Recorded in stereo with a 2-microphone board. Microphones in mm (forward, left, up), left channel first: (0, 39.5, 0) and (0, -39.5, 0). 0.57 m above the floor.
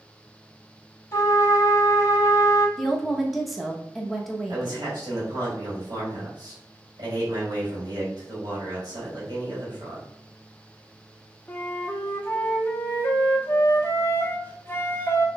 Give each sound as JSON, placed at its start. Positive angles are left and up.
{"t": 1.1, "sound": "a trumpet", "side_deg": 40, "distance_m": 1.3}
{"t": 2.8, "sound": "a woman speaking", "side_deg": 0, "distance_m": 0.8}
{"t": 4.5, "sound": "a man speaking", "side_deg": -60, "distance_m": 2.0}
{"t": 11.5, "sound": "a flute", "side_deg": 30, "distance_m": 0.6}